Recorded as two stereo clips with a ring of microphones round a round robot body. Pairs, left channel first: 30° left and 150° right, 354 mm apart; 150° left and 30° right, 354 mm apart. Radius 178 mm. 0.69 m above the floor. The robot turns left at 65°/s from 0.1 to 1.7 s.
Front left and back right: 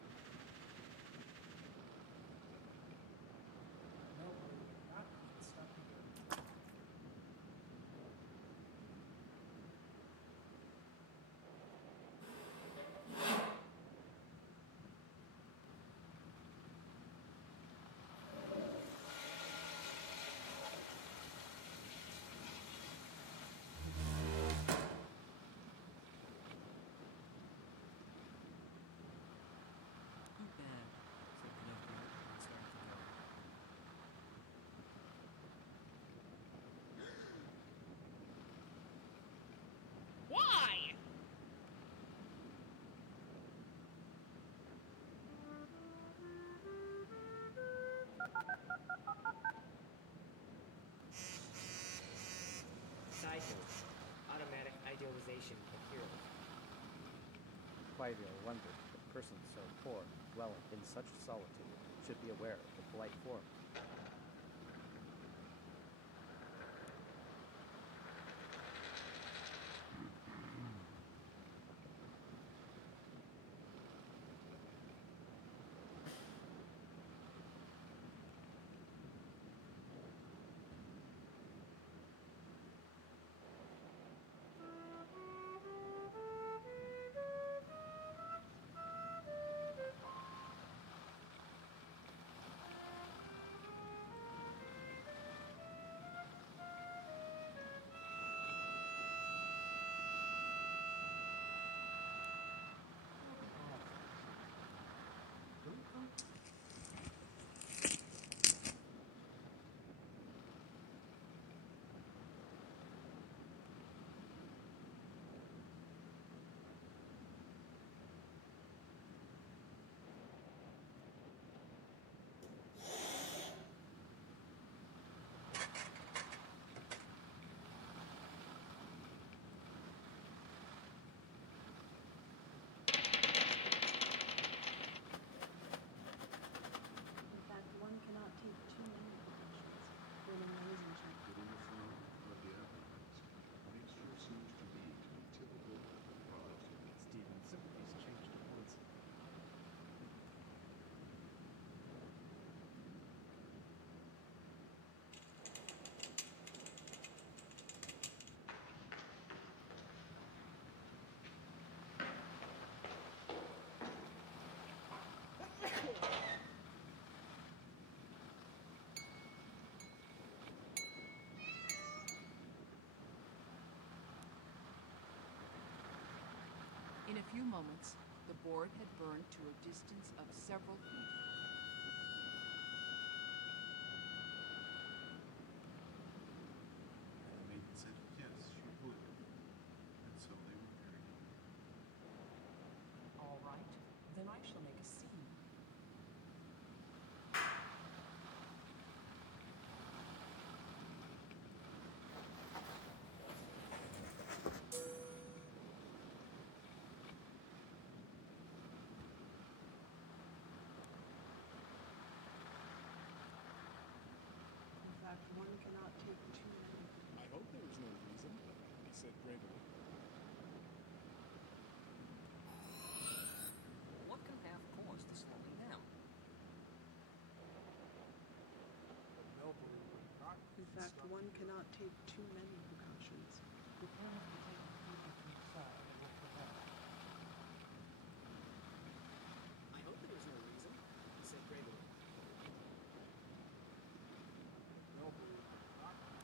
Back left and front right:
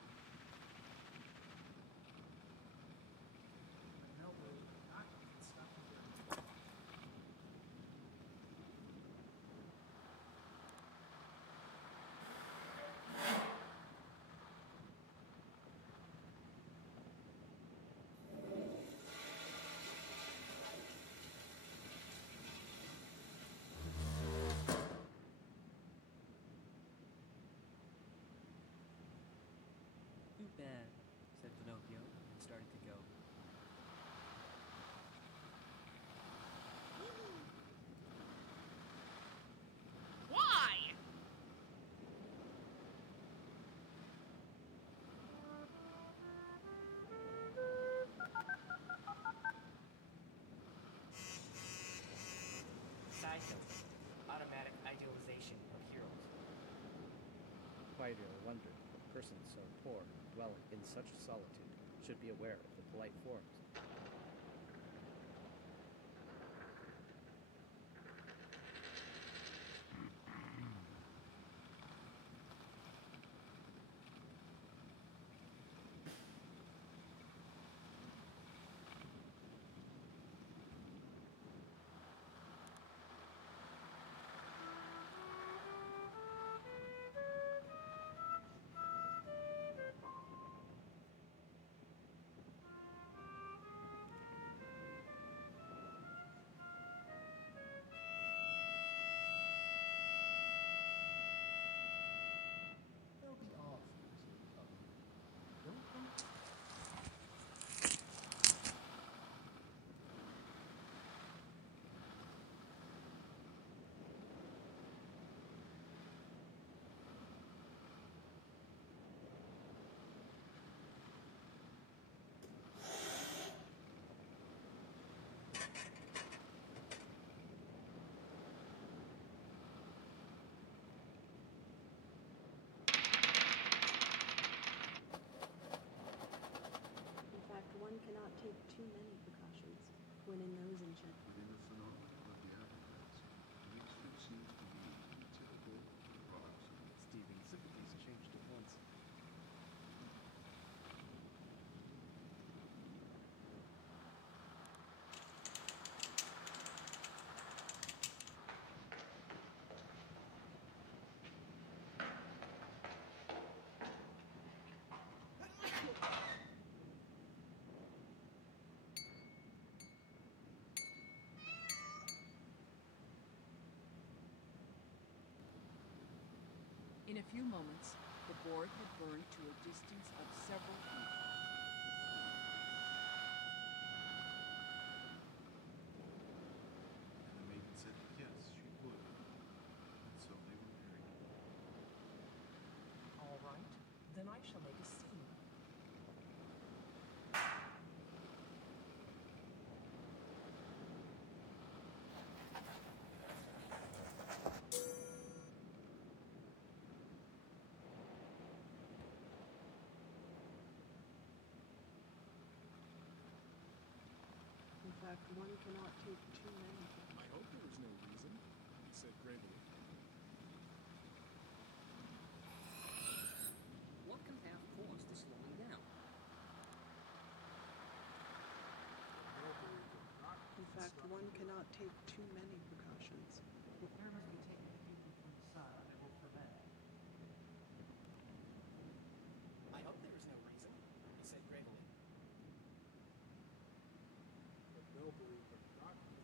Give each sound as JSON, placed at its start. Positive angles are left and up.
{"t": 4.0, "sound": "a man speaking", "azimuth_deg": -80, "distance_m": 5.5}
{"t": 6.2, "sound": "a splash", "azimuth_deg": -110, "distance_m": 1.4}
{"t": 12.2, "sound": "sawing", "azimuth_deg": -50, "distance_m": 8.0}
{"t": 18.1, "sound": "a toilet flushing", "azimuth_deg": 30, "distance_m": 3.0}
{"t": 23.8, "sound": "a door slam", "azimuth_deg": -130, "distance_m": 1.5}
{"t": 30.4, "sound": "a man speaking", "azimuth_deg": 55, "distance_m": 1.4}
{"t": 37.0, "sound": "breathing", "azimuth_deg": 45, "distance_m": 1.2}
{"t": 40.3, "sound": "a shout", "azimuth_deg": -25, "distance_m": 0.6}
{"t": 45.3, "sound": "a flute", "azimuth_deg": -25, "distance_m": 0.6}
{"t": 48.2, "sound": "a phone buzzing", "azimuth_deg": -160, "distance_m": 1.5}
{"t": 53.1, "sound": "a man speaking", "azimuth_deg": -35, "distance_m": 2.5}
{"t": 58.0, "sound": "a man speaking", "azimuth_deg": -40, "distance_m": 0.5}
{"t": 63.7, "sound": "a dropped coin", "azimuth_deg": 25, "distance_m": 7.0}
{"t": 69.9, "sound": "throat clearing", "azimuth_deg": 130, "distance_m": 0.8}
{"t": 76.1, "sound": "a snare drum", "azimuth_deg": 0, "distance_m": 7.5}
{"t": 80.7, "sound": "a cupboard door", "azimuth_deg": -50, "distance_m": 5.0}
{"t": 84.6, "sound": "a flute", "azimuth_deg": 130, "distance_m": 1.9}
{"t": 90.0, "sound": "a piano", "azimuth_deg": 5, "distance_m": 9.0}
{"t": 92.6, "sound": "a flute", "azimuth_deg": 15, "distance_m": 5.0}
{"t": 97.9, "sound": "a violin", "azimuth_deg": 160, "distance_m": 2.0}
{"t": 103.2, "sound": "a man speaking", "azimuth_deg": -105, "distance_m": 4.0}
{"t": 106.2, "sound": "tearing paper", "azimuth_deg": -35, "distance_m": 0.9}
{"t": 122.4, "sound": "a hiss", "azimuth_deg": -40, "distance_m": 7.0}
{"t": 125.1, "sound": "dishes clattering", "azimuth_deg": -140, "distance_m": 1.8}
{"t": 132.9, "sound": "a rattle", "azimuth_deg": -40, "distance_m": 0.7}
{"t": 135.1, "sound": "a rattle", "azimuth_deg": 75, "distance_m": 0.7}
{"t": 137.3, "sound": "a woman speaking", "azimuth_deg": -120, "distance_m": 1.8}
{"t": 141.2, "sound": "a man speaking", "azimuth_deg": -85, "distance_m": 8.5}
{"t": 147.0, "sound": "a man speaking", "azimuth_deg": -175, "distance_m": 1.8}
{"t": 155.1, "sound": "typing on a keyboard", "azimuth_deg": 115, "distance_m": 0.9}
{"t": 158.5, "sound": "running footsteps", "azimuth_deg": -20, "distance_m": 6.5}
{"t": 165.4, "sound": "a sneeze", "azimuth_deg": -50, "distance_m": 1.4}
{"t": 169.0, "sound": "a clink", "azimuth_deg": -155, "distance_m": 2.5}
{"t": 171.4, "sound": "a cat meowing", "azimuth_deg": -85, "distance_m": 4.0}
{"t": 177.1, "sound": "a woman speaking", "azimuth_deg": -160, "distance_m": 0.7}
{"t": 180.8, "sound": "a violin", "azimuth_deg": -30, "distance_m": 0.5}
{"t": 187.3, "sound": "a man speaking", "azimuth_deg": -90, "distance_m": 5.5}
{"t": 193.2, "sound": "a woman speaking", "azimuth_deg": -120, "distance_m": 3.0}
{"t": 197.3, "sound": "a clap", "azimuth_deg": -25, "distance_m": 2.0}
{"t": 202.1, "sound": "running footsteps", "azimuth_deg": -55, "distance_m": 5.0}
{"t": 204.7, "sound": "a chime", "azimuth_deg": 125, "distance_m": 0.6}
{"t": 209.0, "sound": "a cupboard door", "azimuth_deg": -140, "distance_m": 3.0}
{"t": 214.8, "sound": "a woman speaking", "azimuth_deg": -115, "distance_m": 2.0}
{"t": 217.2, "sound": "a man speaking", "azimuth_deg": -25, "distance_m": 0.6}
{"t": 222.5, "sound": "cutlery clinking", "azimuth_deg": -50, "distance_m": 5.0}
{"t": 224.0, "sound": "a man speaking", "azimuth_deg": 30, "distance_m": 1.8}
{"t": 229.2, "sound": "a man speaking", "azimuth_deg": -165, "distance_m": 2.5}
{"t": 230.6, "sound": "a woman speaking", "azimuth_deg": 90, "distance_m": 1.2}
{"t": 234.0, "sound": "a man speaking", "azimuth_deg": -75, "distance_m": 5.5}
{"t": 239.7, "sound": "a man speaking", "azimuth_deg": -25, "distance_m": 2.0}
{"t": 244.7, "sound": "a man speaking", "azimuth_deg": -145, "distance_m": 2.5}